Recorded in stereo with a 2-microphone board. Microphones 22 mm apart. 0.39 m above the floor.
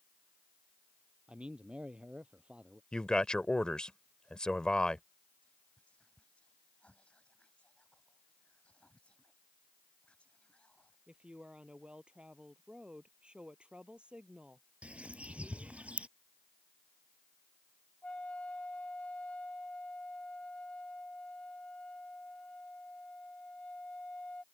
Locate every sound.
1.3 s a man speaking: 60° right (ahead or behind)
2.9 s a man speaking: 40° left (ahead or behind)
5.4 s whispering: 65° left (ahead or behind)
11.1 s a woman speaking: 55° right (ahead or behind)
14.8 s a bird: 85° right
18.0 s a flute: 75° left (ahead or behind)